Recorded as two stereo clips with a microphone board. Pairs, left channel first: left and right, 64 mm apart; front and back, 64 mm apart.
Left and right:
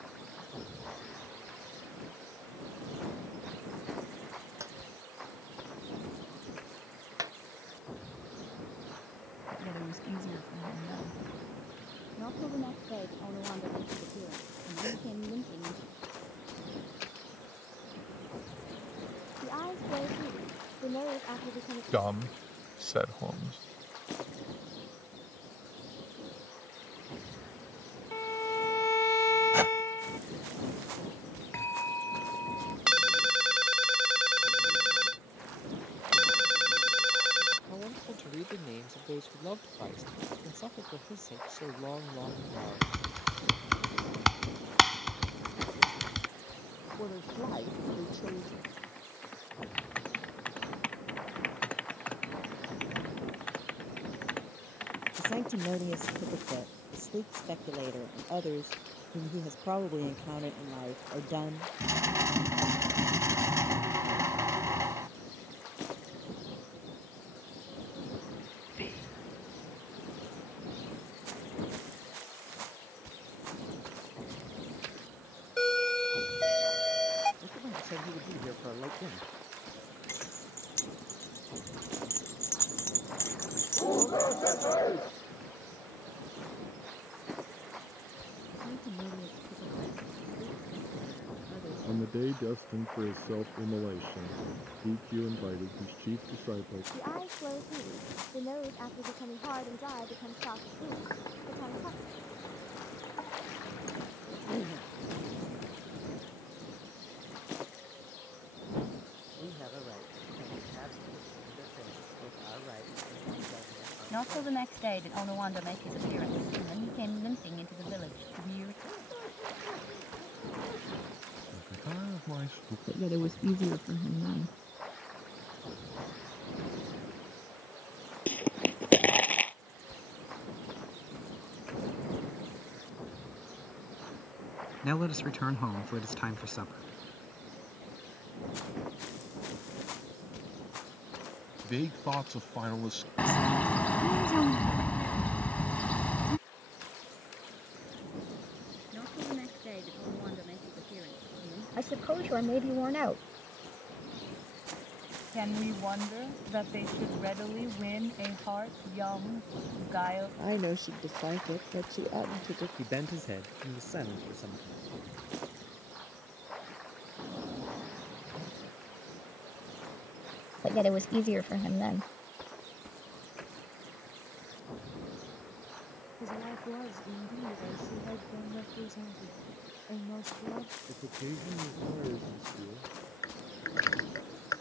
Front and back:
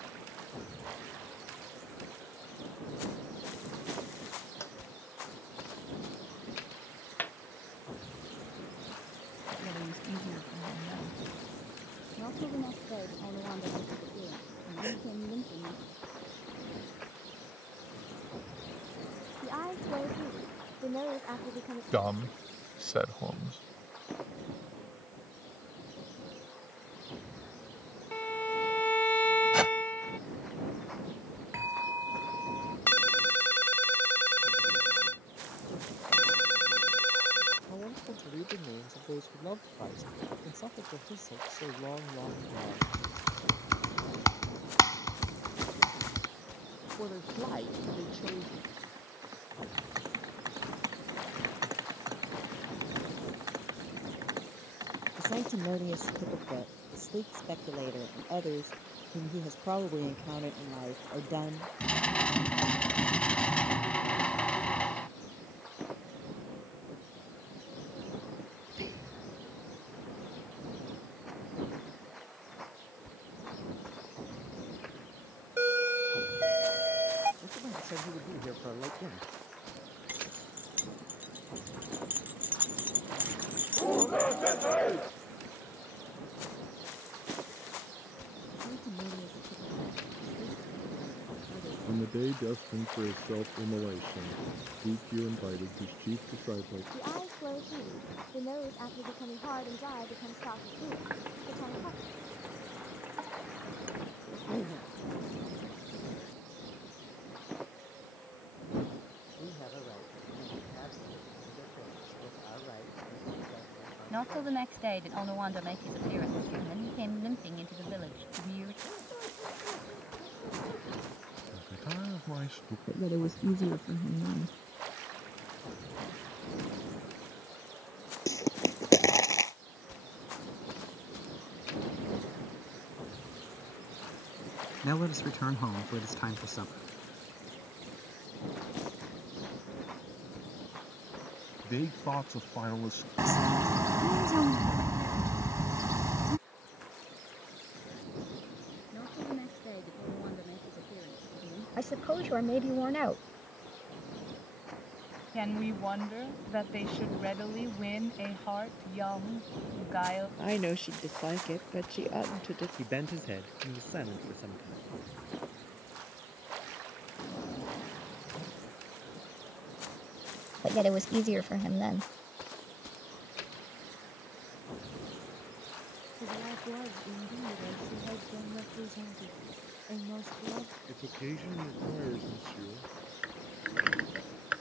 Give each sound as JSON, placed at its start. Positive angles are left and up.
{"t": 4.6, "sound": "a squeak", "azimuth_deg": -45}
{"t": 7.2, "sound": "a squeak", "azimuth_deg": -60}
{"t": 9.5, "sound": "a woman speaking", "azimuth_deg": 60}
{"t": 12.2, "sound": "a woman speaking", "azimuth_deg": 30}
{"t": 14.8, "sound": "a gasp", "azimuth_deg": -130}
{"t": 19.4, "sound": "a woman speaking", "azimuth_deg": 120}
{"t": 21.9, "sound": "a man speaking", "azimuth_deg": -140}
{"t": 28.1, "sound": "a violin", "azimuth_deg": 60}
{"t": 29.5, "sound": "a whoosh", "azimuth_deg": -115}
{"t": 31.5, "sound": "a bell", "azimuth_deg": 135}
{"t": 32.9, "sound": "a ringtone", "azimuth_deg": -20}
{"t": 37.7, "sound": "a man speaking", "azimuth_deg": 10}
{"t": 42.8, "sound": "typing on a keyboard", "azimuth_deg": 5}
{"t": 47.0, "sound": "a woman speaking", "azimuth_deg": 80}
{"t": 48.6, "sound": "writing", "azimuth_deg": 165}
{"t": 55.2, "sound": "a woman speaking", "azimuth_deg": -135}
{"t": 61.8, "sound": "dishes clattering", "azimuth_deg": -70}
{"t": 68.7, "sound": "whispering", "azimuth_deg": 150}
{"t": 75.6, "sound": "a doorbell", "azimuth_deg": 170}
{"t": 77.4, "sound": "a man speaking", "azimuth_deg": -135}
{"t": 80.1, "sound": "keys jangling", "azimuth_deg": 125}
{"t": 83.8, "sound": "a shout", "azimuth_deg": 75}
{"t": 88.5, "sound": "a woman speaking", "azimuth_deg": 20}
{"t": 91.8, "sound": "a man speaking", "azimuth_deg": -135}
{"t": 96.9, "sound": "a woman speaking", "azimuth_deg": 35}
{"t": 100.9, "sound": "a running tap", "azimuth_deg": 115}
{"t": 104.3, "sound": "a cough", "azimuth_deg": 65}
{"t": 109.4, "sound": "a man speaking", "azimuth_deg": -15}
{"t": 114.1, "sound": "a woman speaking", "azimuth_deg": 130}
{"t": 118.8, "sound": "a squeak", "azimuth_deg": 35}
{"t": 121.5, "sound": "a man speaking", "azimuth_deg": -85}
{"t": 122.9, "sound": "a woman speaking", "azimuth_deg": 15}
{"t": 128.3, "sound": "a pop", "azimuth_deg": 30}
{"t": 134.8, "sound": "a man speaking", "azimuth_deg": 15}
{"t": 141.6, "sound": "a man speaking", "azimuth_deg": -5}
{"t": 143.2, "sound": "a bird", "azimuth_deg": 155}
{"t": 148.9, "sound": "a woman speaking", "azimuth_deg": -10}
{"t": 151.8, "sound": "a woman speaking", "azimuth_deg": -70}
{"t": 155.3, "sound": "a woman speaking", "azimuth_deg": -80}
{"t": 160.4, "sound": "a woman speaking", "azimuth_deg": -80}
{"t": 162.8, "sound": "a man speaking", "azimuth_deg": -125}
{"t": 167.2, "sound": "a drawer", "azimuth_deg": -40}
{"t": 170.6, "sound": "a woman speaking", "azimuth_deg": 110}
{"t": 176.2, "sound": "a woman speaking", "azimuth_deg": 125}
{"t": 180.9, "sound": "a man speaking", "azimuth_deg": -100}
{"t": 183.2, "sound": "typing on a keyboard", "azimuth_deg": 105}